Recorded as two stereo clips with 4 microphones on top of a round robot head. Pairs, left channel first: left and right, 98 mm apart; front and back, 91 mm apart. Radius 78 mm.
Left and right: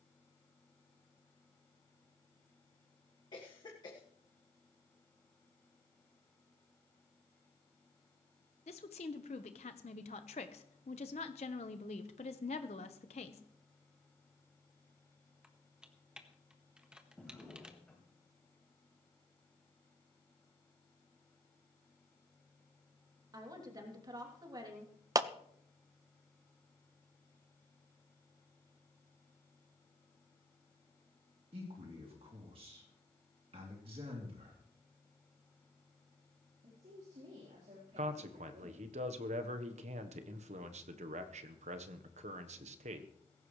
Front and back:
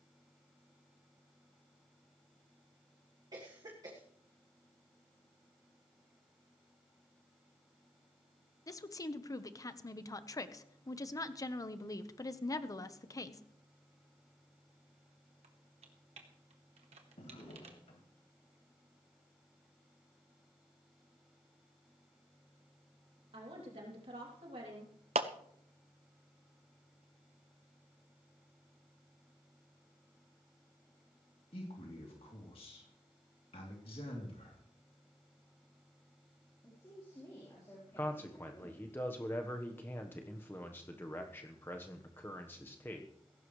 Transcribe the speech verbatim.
This would seem to prove that cats may be taught tricks, which is not generally believed, but is nevertheless the case. I wanted them to put off the wedding. Equally, of course, Alexander. Consequently, he does whatever he can to influence the direction present occurrences take.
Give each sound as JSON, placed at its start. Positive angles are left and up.
{"t": 3.3, "sound": "a cough", "azimuth_deg": 135, "distance_m": 1.7}
{"t": 8.7, "sound": "a woman speaking", "azimuth_deg": 50, "distance_m": 1.1}
{"t": 15.4, "sound": "typing on a keyboard", "azimuth_deg": -170, "distance_m": 1.5}
{"t": 17.2, "sound": "a drawer", "azimuth_deg": 10, "distance_m": 3.0}
{"t": 23.3, "sound": "a woman speaking", "azimuth_deg": -140, "distance_m": 3.0}
{"t": 25.1, "sound": "a clap", "azimuth_deg": -145, "distance_m": 0.6}
{"t": 31.5, "sound": "a man speaking", "azimuth_deg": -45, "distance_m": 3.0}
{"t": 36.6, "sound": "a woman speaking", "azimuth_deg": -65, "distance_m": 4.0}
{"t": 38.0, "sound": "a man speaking", "azimuth_deg": -75, "distance_m": 1.2}